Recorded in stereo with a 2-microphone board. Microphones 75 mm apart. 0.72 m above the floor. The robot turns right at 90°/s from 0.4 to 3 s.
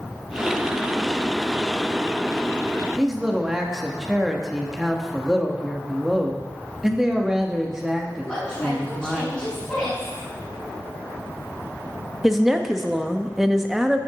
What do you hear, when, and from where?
3.0 s a man speaking: 5° right (ahead or behind), 1.4 m
8.2 s a woman speaking: 10° left (ahead or behind), 5.5 m
12.2 s a woman speaking: 5° right (ahead or behind), 0.8 m